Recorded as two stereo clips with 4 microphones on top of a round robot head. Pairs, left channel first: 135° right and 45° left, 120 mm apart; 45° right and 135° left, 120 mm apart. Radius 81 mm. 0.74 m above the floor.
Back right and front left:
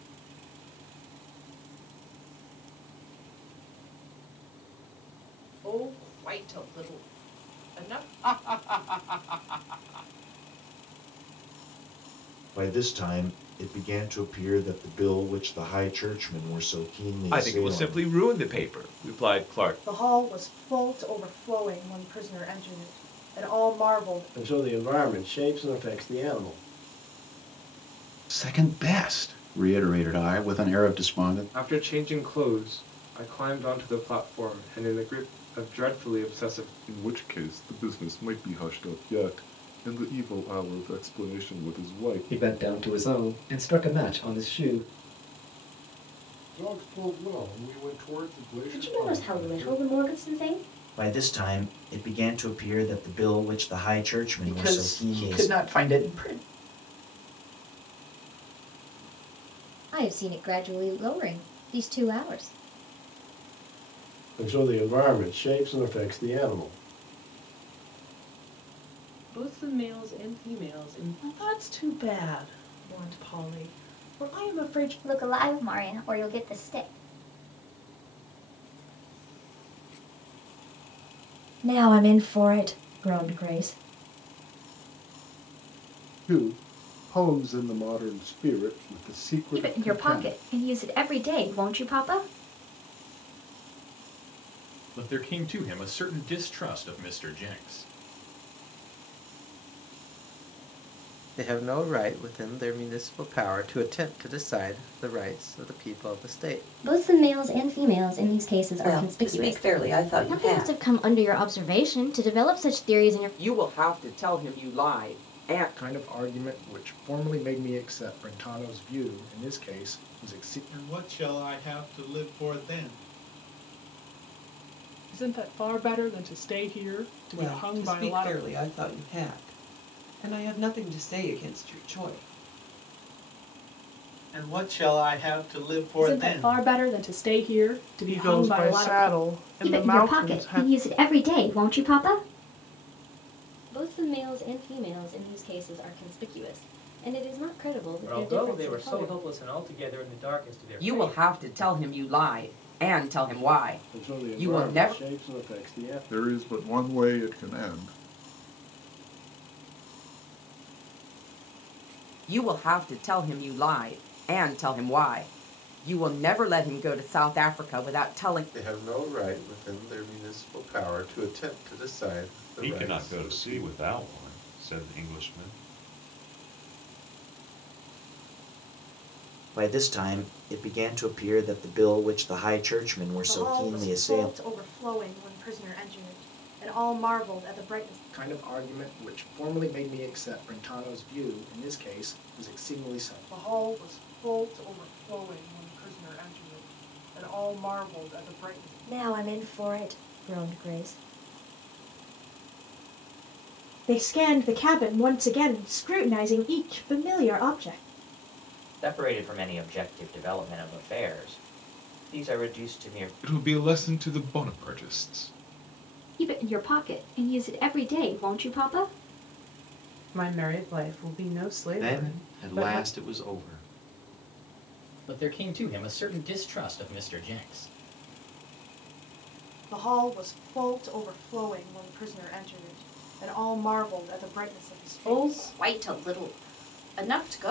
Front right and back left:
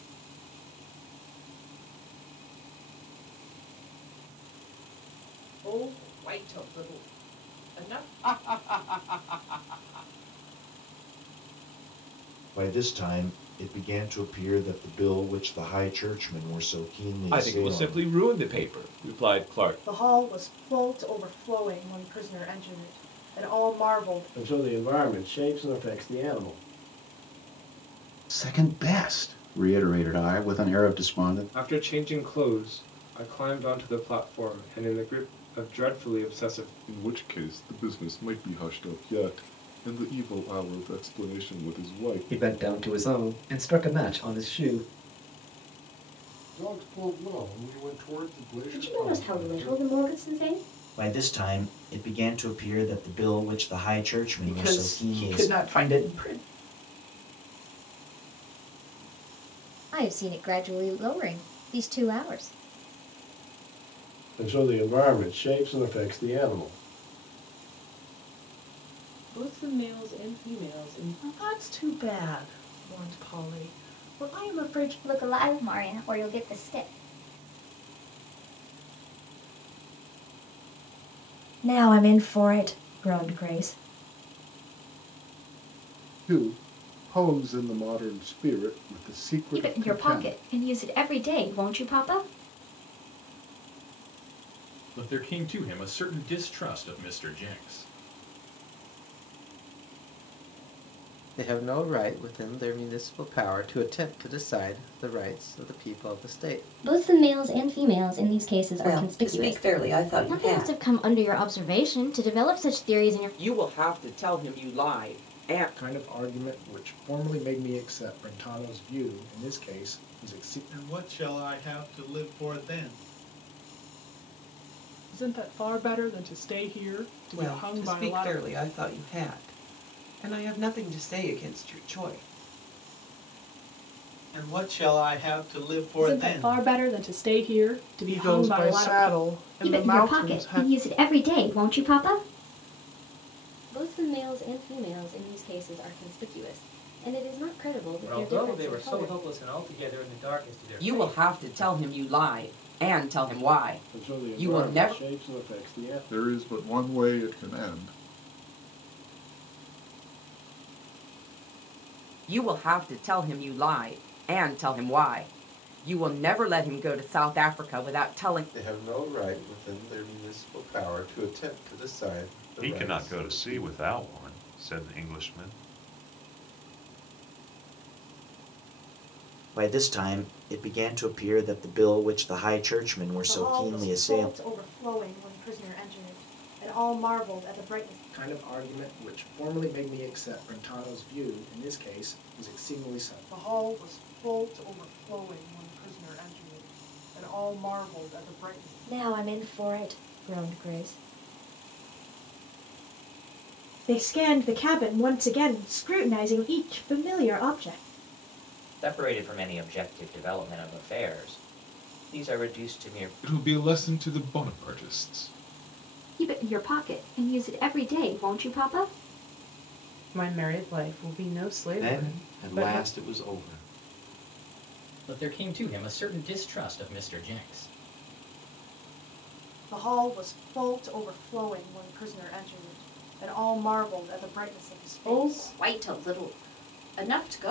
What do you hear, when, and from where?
5.6 s a woman speaking: 45° right, 2 m
8.2 s laughter: 70° right, 2 m
12.6 s a man speaking: 55° right, 1.8 m
17.3 s a man speaking: 135° left, 0.5 m
19.9 s a woman speaking: 65° right, 1.4 m
24.4 s a man speaking: 50° right, 1.7 m
28.3 s a man speaking: 45° right, 0.8 m
31.5 s a man speaking: 30° right, 1.7 m
36.9 s a man speaking: 75° right, 0.6 m
42.3 s a man speaking: 140° right, 1.1 m
46.6 s a man speaking: 80° right, 2.0 m
48.7 s a woman speaking: 65° right, 2 m
51.0 s a man speaking: 80° right, 1.4 m
54.5 s a man speaking: 35° right, 1.8 m
59.9 s a woman speaking: 85° left, 0.8 m
64.4 s a man speaking: 75° right, 1.4 m
69.3 s a woman speaking: 40° right, 1.7 m
71.2 s a woman speaking: 95° right, 1.2 m
75.0 s a woman speaking: 70° right, 2 m
81.6 s a woman speaking: 15° left, 0.8 m
86.3 s a man speaking: 175° left, 0.8 m
89.5 s a woman speaking: 25° right, 1.1 m
95.0 s a man speaking: 55° right, 0.8 m
101.4 s a man speaking: 35° right, 0.5 m
106.8 s a woman speaking: 105° left, 0.8 m
108.8 s a woman speaking: 65° right, 2 m
110.3 s a woman speaking: 90° right, 0.5 m
113.4 s a woman speaking: 70° right, 1.2 m
115.8 s a man speaking: 60° right, 0.7 m
120.7 s a man speaking: 85° right, 1.4 m
125.1 s a woman speaking: 90° right, 0.6 m
127.4 s a woman speaking: 125° right, 1.2 m
134.3 s a man speaking: 70° right, 2 m
136.0 s a woman speaking: 175° left, 0.8 m
138.1 s a woman speaking: 75° right, 0.5 m
139.6 s a woman speaking: 70° right, 0.9 m
143.7 s a woman speaking: 90° right, 1.2 m
148.1 s a man speaking: 75° right, 2 m
150.8 s a woman speaking: 115° left, 0.7 m
153.9 s a man speaking: 75° right, 1.0 m
156.1 s a man speaking: 80° right, 0.6 m
162.3 s a woman speaking: 170° right, 0.5 m
168.5 s a man speaking: 50° right, 1.6 m
172.6 s a man speaking: 50° left, 0.7 m
179.6 s a man speaking: 95° left, 0.6 m
183.3 s a woman speaking: 45° right, 1.3 m
188.1 s a man speaking: 55° right, 1.3 m
193.3 s a woman speaking: 70° right, 2 m
198.9 s a woman speaking: 105° left, 0.6 m
203.9 s a woman speaking: 80° right, 0.8 m
208.8 s a man speaking: 50° right, 1.7 m
213.2 s a man speaking: 60° right, 0.7 m
216.2 s a woman speaking: 100° right, 1.5 m
220.1 s a woman speaking: 90° left, 0.7 m
221.8 s a man speaking: 40° right, 0.8 m
225.1 s a man speaking: 80° right, 1.6 m
229.7 s a woman speaking: 90° right, 1.1 m
235.1 s a woman speaking: 35° right, 2 m